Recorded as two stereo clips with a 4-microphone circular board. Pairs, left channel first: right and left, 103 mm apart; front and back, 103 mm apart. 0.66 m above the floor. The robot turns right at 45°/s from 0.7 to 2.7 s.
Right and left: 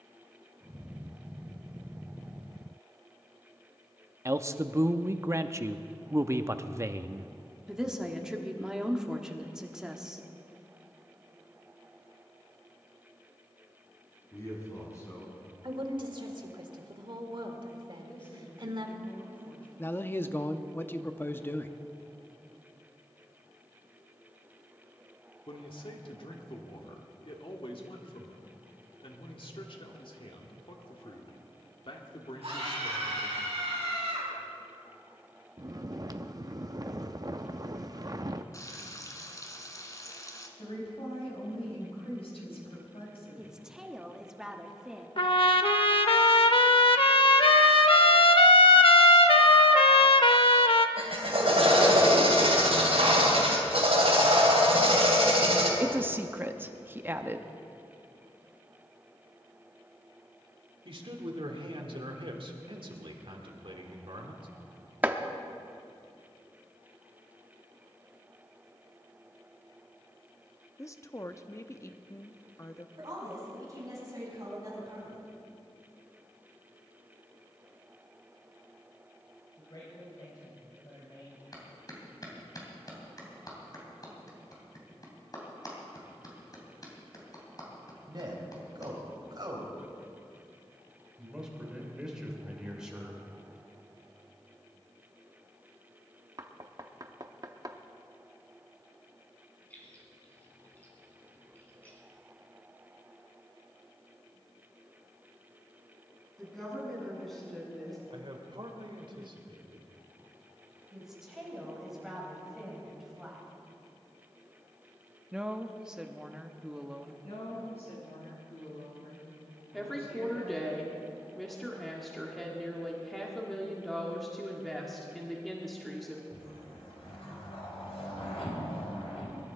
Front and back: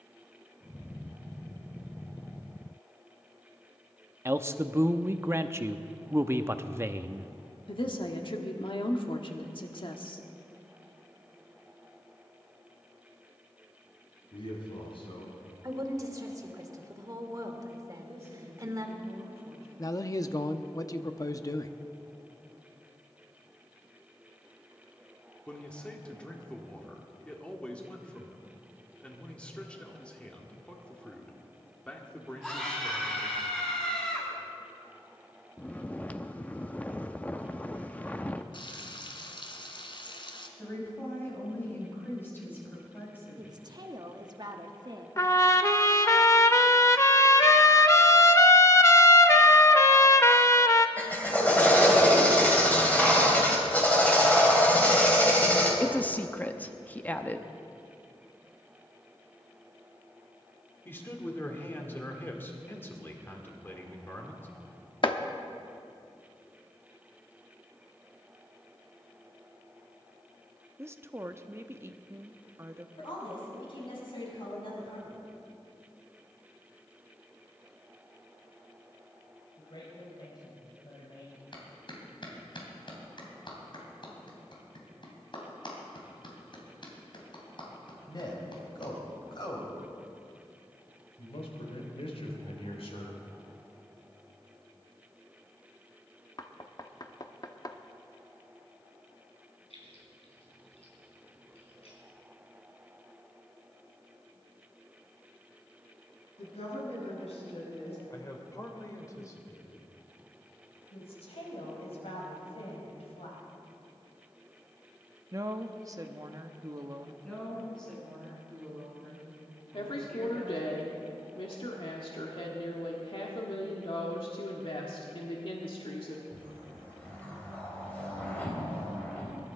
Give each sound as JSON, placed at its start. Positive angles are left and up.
{"t": 4.2, "sound": "a man speaking", "azimuth_deg": 130, "distance_m": 0.6}
{"t": 7.7, "sound": "a woman speaking", "azimuth_deg": 10, "distance_m": 1.3}
{"t": 14.3, "sound": "a man speaking", "azimuth_deg": -30, "distance_m": 5.0}
{"t": 15.6, "sound": "a woman speaking", "azimuth_deg": 125, "distance_m": 1.8}
{"t": 17.9, "sound": "a woman speaking", "azimuth_deg": -125, "distance_m": 3.5}
{"t": 19.8, "sound": "a man speaking", "azimuth_deg": -30, "distance_m": 0.6}
{"t": 25.5, "sound": "a man speaking", "azimuth_deg": -75, "distance_m": 1.8}
{"t": 32.4, "sound": "a scream", "azimuth_deg": 85, "distance_m": 4.0}
{"t": 35.6, "sound": "snoring", "azimuth_deg": 65, "distance_m": 0.5}
{"t": 38.5, "sound": "frying", "azimuth_deg": -35, "distance_m": 1.5}
{"t": 40.6, "sound": "a woman speaking", "azimuth_deg": -70, "distance_m": 4.5}
{"t": 43.4, "sound": "a woman speaking", "azimuth_deg": 170, "distance_m": 1.1}
{"t": 45.2, "sound": "a trumpet", "azimuth_deg": -60, "distance_m": 0.8}
{"t": 51.0, "sound": "a drill", "azimuth_deg": 75, "distance_m": 3.0}
{"t": 55.8, "sound": "a woman speaking", "azimuth_deg": 50, "distance_m": 0.8}
{"t": 60.9, "sound": "a man speaking", "azimuth_deg": 65, "distance_m": 1.9}
{"t": 65.0, "sound": "chopping", "azimuth_deg": 20, "distance_m": 0.9}
{"t": 70.8, "sound": "a woman speaking", "azimuth_deg": -130, "distance_m": 0.7}
{"t": 73.0, "sound": "a woman speaking", "azimuth_deg": 35, "distance_m": 5.5}
{"t": 79.6, "sound": "a man speaking", "azimuth_deg": -40, "distance_m": 3.0}
{"t": 81.5, "sound": "a clap", "azimuth_deg": -35, "distance_m": 3.0}
{"t": 88.1, "sound": "a man speaking", "azimuth_deg": 45, "distance_m": 3.5}
{"t": 91.2, "sound": "a man speaking", "azimuth_deg": 5, "distance_m": 3.0}
{"t": 96.4, "sound": "knocking", "azimuth_deg": 45, "distance_m": 0.7}
{"t": 99.7, "sound": "keys jangling", "azimuth_deg": -15, "distance_m": 4.0}
{"t": 106.4, "sound": "a woman speaking", "azimuth_deg": -5, "distance_m": 7.0}
{"t": 108.1, "sound": "a man speaking", "azimuth_deg": 55, "distance_m": 2.5}
{"t": 110.9, "sound": "a woman speaking", "azimuth_deg": 5, "distance_m": 4.5}
{"t": 115.3, "sound": "a woman speaking", "azimuth_deg": 170, "distance_m": 0.7}
{"t": 117.2, "sound": "a woman speaking", "azimuth_deg": -80, "distance_m": 6.0}
{"t": 119.7, "sound": "a woman speaking", "azimuth_deg": 0, "distance_m": 1.5}
{"t": 126.3, "sound": "a whoosh", "azimuth_deg": -75, "distance_m": 3.5}